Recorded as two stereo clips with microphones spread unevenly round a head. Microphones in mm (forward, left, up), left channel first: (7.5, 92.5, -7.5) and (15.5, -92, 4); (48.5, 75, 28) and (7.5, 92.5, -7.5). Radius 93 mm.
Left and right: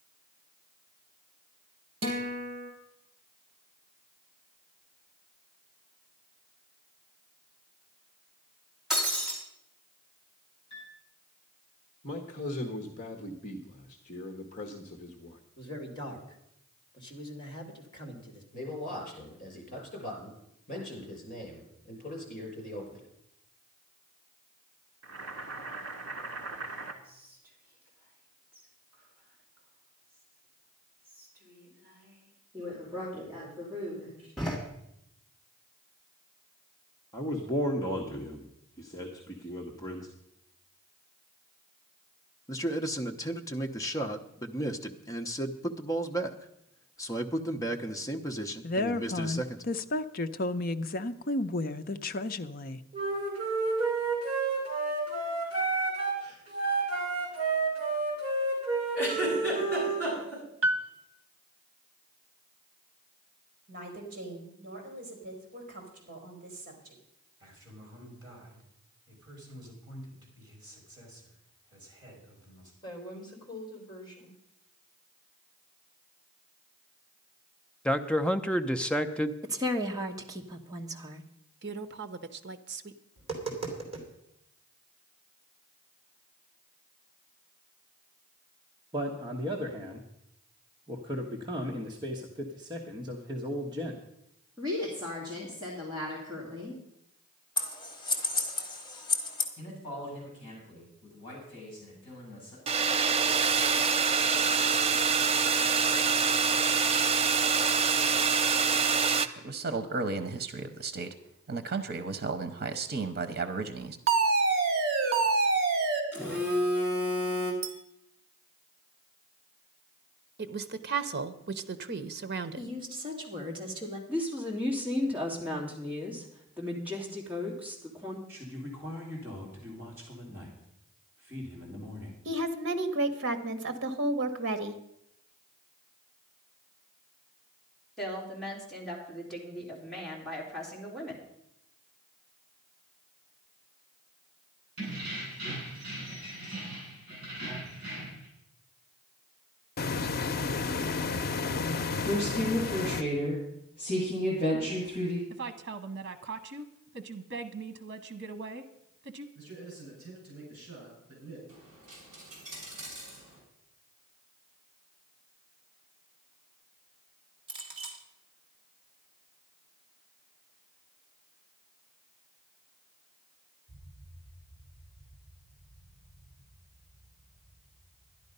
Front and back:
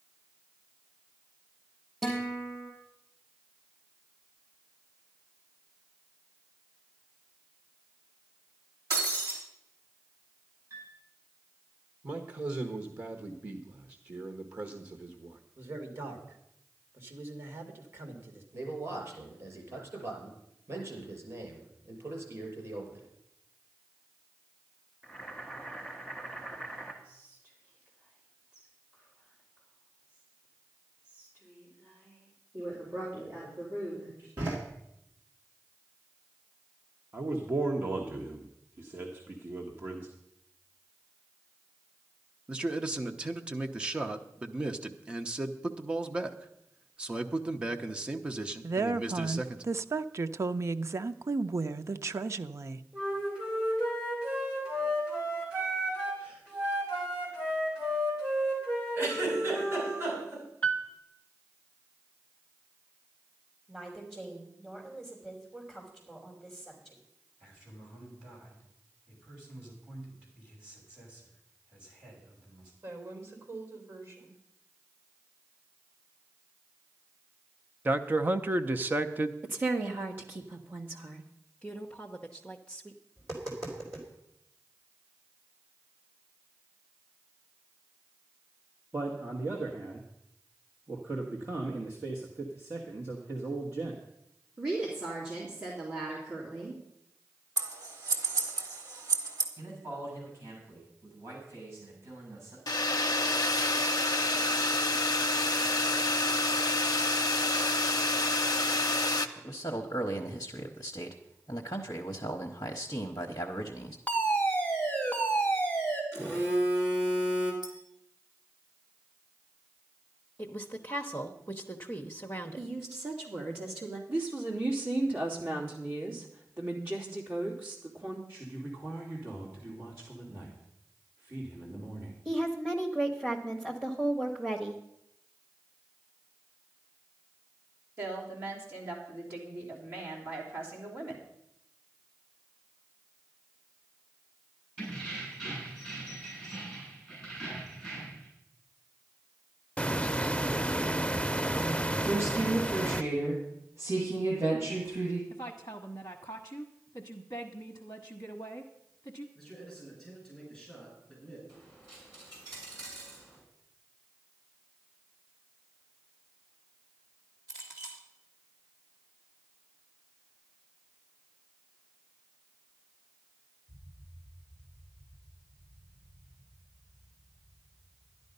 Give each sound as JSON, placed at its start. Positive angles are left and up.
{"t": 2.0, "sound": "a guitar", "azimuth_deg": -115, "distance_m": 4.5}
{"t": 8.9, "sound": "breaking glass", "azimuth_deg": -175, "distance_m": 3.5}
{"t": 10.7, "sound": "a piano", "azimuth_deg": 155, "distance_m": 8.5}
{"t": 12.0, "sound": "a man speaking", "azimuth_deg": 145, "distance_m": 1.2}
{"t": 15.6, "sound": "a man speaking", "azimuth_deg": 160, "distance_m": 2.5}
{"t": 18.5, "sound": "a man speaking", "azimuth_deg": 145, "distance_m": 5.5}
{"t": 25.0, "sound": "boiling", "azimuth_deg": -115, "distance_m": 2.0}
{"t": 27.0, "sound": "whispering", "azimuth_deg": -170, "distance_m": 5.0}
{"t": 32.5, "sound": "a woman speaking", "azimuth_deg": -170, "distance_m": 4.5}
{"t": 34.4, "sound": "a door slam", "azimuth_deg": 180, "distance_m": 3.0}
{"t": 37.1, "sound": "a man speaking", "azimuth_deg": 165, "distance_m": 1.2}
{"t": 42.5, "sound": "a man speaking", "azimuth_deg": 160, "distance_m": 0.9}
{"t": 48.6, "sound": "a woman speaking", "azimuth_deg": 140, "distance_m": 0.6}
{"t": 52.9, "sound": "a flute", "azimuth_deg": -150, "distance_m": 4.5}
{"t": 59.0, "sound": "a giggle", "azimuth_deg": 170, "distance_m": 9.5}
{"t": 60.6, "sound": "a piano", "azimuth_deg": -110, "distance_m": 1.3}
{"t": 63.7, "sound": "a woman speaking", "azimuth_deg": -140, "distance_m": 4.5}
{"t": 67.4, "sound": "a man speaking", "azimuth_deg": -160, "distance_m": 5.5}
{"t": 72.8, "sound": "a woman speaking", "azimuth_deg": 160, "distance_m": 3.5}
{"t": 77.8, "sound": "a man speaking", "azimuth_deg": 175, "distance_m": 0.5}
{"t": 79.4, "sound": "a woman speaking", "azimuth_deg": -160, "distance_m": 1.3}
{"t": 81.6, "sound": "a woman speaking", "azimuth_deg": -120, "distance_m": 0.9}
{"t": 83.2, "sound": "tapping", "azimuth_deg": -150, "distance_m": 3.0}
{"t": 88.9, "sound": "a man speaking", "azimuth_deg": -155, "distance_m": 1.2}
{"t": 94.6, "sound": "a woman speaking", "azimuth_deg": -155, "distance_m": 2.5}
{"t": 97.6, "sound": "scissors", "azimuth_deg": 160, "distance_m": 1.6}
{"t": 99.6, "sound": "a man speaking", "azimuth_deg": 160, "distance_m": 8.0}
{"t": 102.7, "sound": "a hair dryer", "azimuth_deg": -30, "distance_m": 0.5}
{"t": 109.4, "sound": "a man speaking", "azimuth_deg": -80, "distance_m": 0.8}
{"t": 114.1, "sound": "a fire alarm", "azimuth_deg": -120, "distance_m": 1.9}
{"t": 116.1, "sound": "a phone buzzing", "azimuth_deg": -170, "distance_m": 2.5}
{"t": 117.6, "sound": "a clink", "azimuth_deg": -110, "distance_m": 1.7}
{"t": 120.4, "sound": "a woman speaking", "azimuth_deg": -110, "distance_m": 0.9}
{"t": 122.6, "sound": "a woman speaking", "azimuth_deg": -155, "distance_m": 2.5}
{"t": 124.1, "sound": "a woman speaking", "azimuth_deg": -170, "distance_m": 3.0}
{"t": 128.3, "sound": "a man speaking", "azimuth_deg": -165, "distance_m": 3.0}
{"t": 132.2, "sound": "a woman speaking", "azimuth_deg": -120, "distance_m": 1.3}
{"t": 138.0, "sound": "a woman speaking", "azimuth_deg": 180, "distance_m": 3.5}
{"t": 144.8, "sound": "keys jangling", "azimuth_deg": -130, "distance_m": 7.5}
{"t": 149.8, "sound": "a hiss", "azimuth_deg": 50, "distance_m": 0.5}
{"t": 152.0, "sound": "a woman speaking", "azimuth_deg": 145, "distance_m": 8.0}
{"t": 155.3, "sound": "a woman speaking", "azimuth_deg": -85, "distance_m": 0.9}
{"t": 159.3, "sound": "a man speaking", "azimuth_deg": -130, "distance_m": 9.0}
{"t": 161.5, "sound": "a dropped coin", "azimuth_deg": -145, "distance_m": 5.5}
{"t": 167.5, "sound": "a clink", "azimuth_deg": -155, "distance_m": 2.0}
{"t": 173.7, "sound": "an explosion", "azimuth_deg": 165, "distance_m": 7.0}